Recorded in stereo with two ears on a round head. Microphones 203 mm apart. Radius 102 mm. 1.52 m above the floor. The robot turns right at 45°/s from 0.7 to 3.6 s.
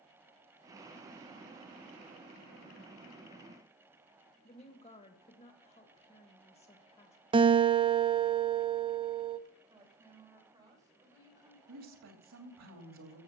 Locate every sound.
4.4 s a woman speaking: 30° left (ahead or behind), 1.7 m
7.3 s a guitar: 20° right (ahead or behind), 0.6 m
9.7 s a woman speaking: 15° right (ahead or behind), 5.5 m
11.7 s a woman speaking: 75° right (ahead or behind), 3 m